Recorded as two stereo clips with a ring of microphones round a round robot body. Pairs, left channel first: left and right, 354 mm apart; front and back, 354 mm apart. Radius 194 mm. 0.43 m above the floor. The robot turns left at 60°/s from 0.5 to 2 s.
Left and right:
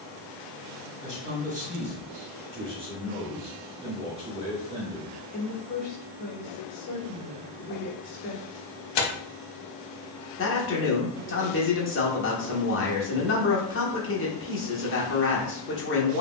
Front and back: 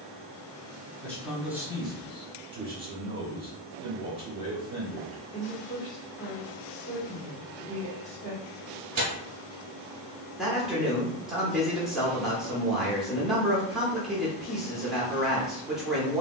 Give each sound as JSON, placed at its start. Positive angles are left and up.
{"t": 1.0, "sound": "a man speaking", "azimuth_deg": -75, "distance_m": 1.3}
{"t": 5.3, "sound": "a woman speaking", "azimuth_deg": 55, "distance_m": 1.2}
{"t": 8.9, "sound": "tearing paper", "azimuth_deg": 110, "distance_m": 0.7}
{"t": 10.4, "sound": "a man speaking", "azimuth_deg": 95, "distance_m": 0.8}